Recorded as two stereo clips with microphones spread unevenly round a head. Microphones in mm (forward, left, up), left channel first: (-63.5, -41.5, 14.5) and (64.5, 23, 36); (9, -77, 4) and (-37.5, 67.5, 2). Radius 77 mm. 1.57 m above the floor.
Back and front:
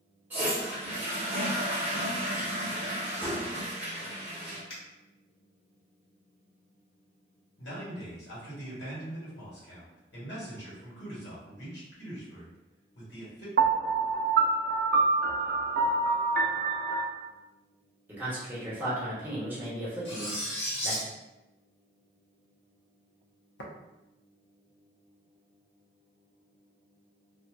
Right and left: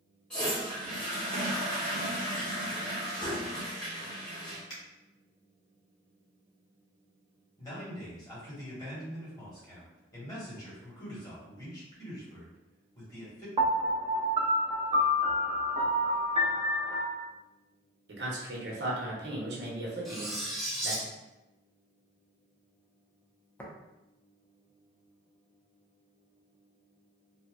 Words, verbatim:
Nine days after the abandonment of Moscow, a messenger from Kutuzov reached Petersburg with the official... You concentrate your thought on a pain which may be afflicting you. That...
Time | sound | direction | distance
0.3 | a toilet flushing | straight ahead | 1.3 m
4.7 | a finger snap | 135° right | 1.6 m
7.6 | a man speaking | 140° right | 1.5 m
13.6 | a piano | 45° left | 0.6 m
18.1 | a man speaking | 100° left | 0.9 m
20.1 | cutlery clinking | 160° right | 0.6 m
23.6 | tapping | 150° right | 0.5 m